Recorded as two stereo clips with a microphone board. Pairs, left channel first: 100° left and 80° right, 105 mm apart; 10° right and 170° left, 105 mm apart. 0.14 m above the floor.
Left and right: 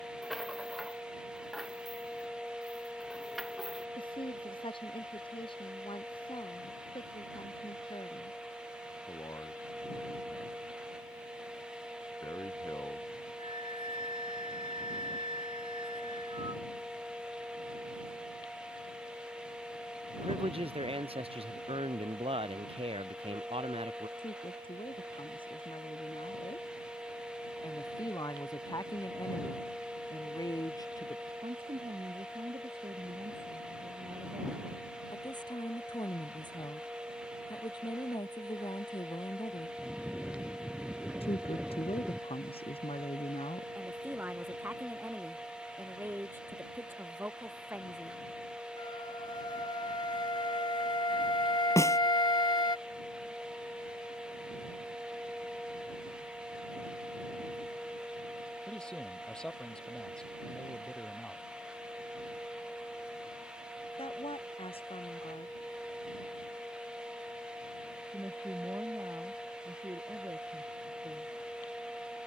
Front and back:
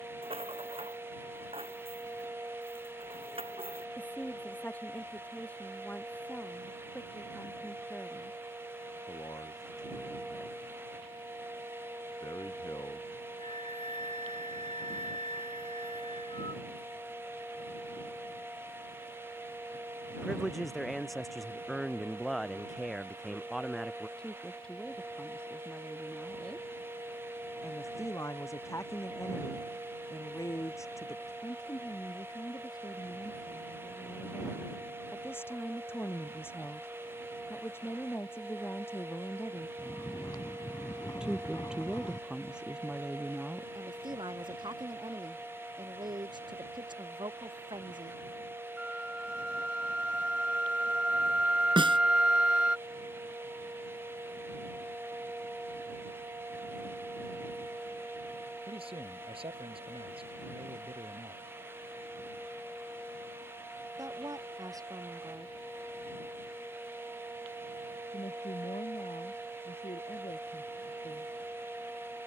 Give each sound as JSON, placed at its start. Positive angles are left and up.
{"t": 0.2, "sound": "a rattle", "azimuth_deg": -170}
{"t": 4.0, "sound": "a woman speaking", "azimuth_deg": 65}
{"t": 9.1, "sound": "a man speaking", "azimuth_deg": 45}
{"t": 13.4, "sound": "a flute", "azimuth_deg": -45}
{"t": 20.1, "sound": "a man speaking", "azimuth_deg": -100}
{"t": 24.2, "sound": "a woman speaking", "azimuth_deg": 70}
{"t": 27.6, "sound": "a woman speaking", "azimuth_deg": 50}
{"t": 31.4, "sound": "a woman speaking", "azimuth_deg": -60}
{"t": 35.1, "sound": "a woman speaking", "azimuth_deg": 55}
{"t": 39.8, "sound": "snoring", "azimuth_deg": -10}
{"t": 41.2, "sound": "a woman speaking", "azimuth_deg": 90}
{"t": 43.8, "sound": "a woman speaking", "azimuth_deg": -150}
{"t": 48.8, "sound": "a flute", "azimuth_deg": 95}
{"t": 51.8, "sound": "a snare drum", "azimuth_deg": 155}
{"t": 58.7, "sound": "a man speaking", "azimuth_deg": 180}
{"t": 64.0, "sound": "a woman speaking", "azimuth_deg": 115}
{"t": 68.0, "sound": "a woman speaking", "azimuth_deg": -20}